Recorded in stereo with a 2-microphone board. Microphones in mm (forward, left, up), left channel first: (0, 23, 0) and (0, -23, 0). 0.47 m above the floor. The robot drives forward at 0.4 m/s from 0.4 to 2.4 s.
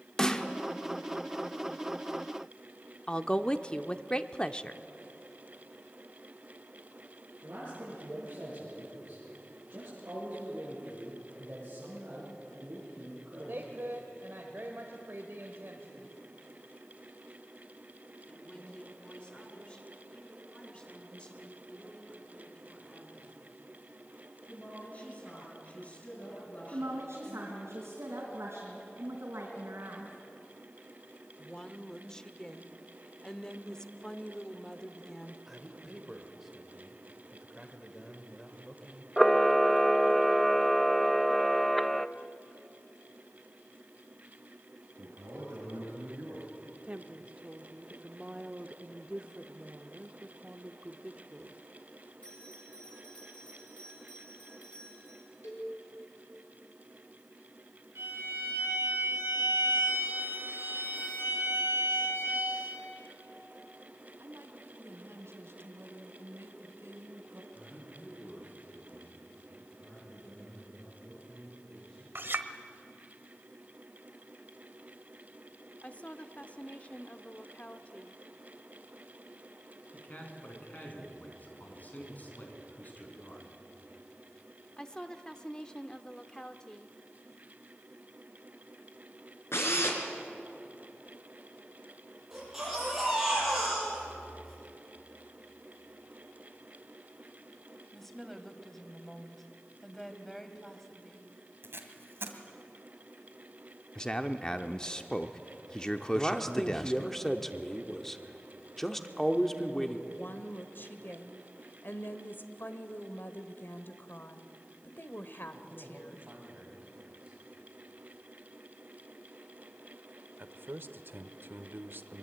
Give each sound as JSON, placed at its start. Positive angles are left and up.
{"t": 0.2, "sound": "a snare drum", "side_deg": 15, "distance_m": 1.2}
{"t": 3.1, "sound": "a woman speaking", "side_deg": 20, "distance_m": 0.7}
{"t": 7.4, "sound": "a man speaking", "side_deg": -35, "distance_m": 9.0}
{"t": 13.5, "sound": "a woman speaking", "side_deg": -55, "distance_m": 2.0}
{"t": 18.3, "sound": "a woman speaking", "side_deg": 30, "distance_m": 6.0}
{"t": 24.5, "sound": "a woman speaking", "side_deg": 35, "distance_m": 8.5}
{"t": 26.7, "sound": "a woman speaking", "side_deg": -70, "distance_m": 4.0}
{"t": 31.4, "sound": "a woman speaking", "side_deg": 15, "distance_m": 1.1}
{"t": 35.5, "sound": "a man speaking", "side_deg": -5, "distance_m": 2.0}
{"t": 39.2, "sound": "a camera shutter", "side_deg": 5, "distance_m": 0.6}
{"t": 45.0, "sound": "a man speaking", "side_deg": -80, "distance_m": 5.0}
{"t": 46.8, "sound": "a woman speaking", "side_deg": -25, "distance_m": 0.8}
{"t": 52.2, "sound": "a bell", "side_deg": 35, "distance_m": 7.0}
{"t": 55.4, "sound": "a cowbell", "side_deg": 75, "distance_m": 6.0}
{"t": 58.0, "sound": "a violin", "side_deg": -65, "distance_m": 7.0}
{"t": 64.2, "sound": "a woman speaking", "side_deg": -75, "distance_m": 3.0}
{"t": 67.5, "sound": "a man speaking", "side_deg": 20, "distance_m": 9.0}
{"t": 72.2, "sound": "a clink", "side_deg": -55, "distance_m": 1.0}
{"t": 75.8, "sound": "a woman speaking", "side_deg": 30, "distance_m": 1.0}
{"t": 79.9, "sound": "a man speaking", "side_deg": 35, "distance_m": 4.5}
{"t": 84.8, "sound": "a woman speaking", "side_deg": 15, "distance_m": 1.0}
{"t": 89.5, "sound": "a drill", "side_deg": 65, "distance_m": 4.0}
{"t": 92.3, "sound": "a baby crying", "side_deg": -10, "distance_m": 9.0}
{"t": 97.9, "sound": "a woman speaking", "side_deg": 5, "distance_m": 2.5}
{"t": 101.6, "sound": "tape being pulled", "side_deg": -60, "distance_m": 2.5}
{"t": 104.0, "sound": "a man speaking", "side_deg": 20, "distance_m": 0.8}
{"t": 106.1, "sound": "a man speaking", "side_deg": 10, "distance_m": 1.2}
{"t": 110.1, "sound": "a woman speaking", "side_deg": 50, "distance_m": 1.6}
{"t": 115.5, "sound": "a man speaking", "side_deg": -25, "distance_m": 3.0}
{"t": 120.4, "sound": "a man speaking", "side_deg": -55, "distance_m": 1.1}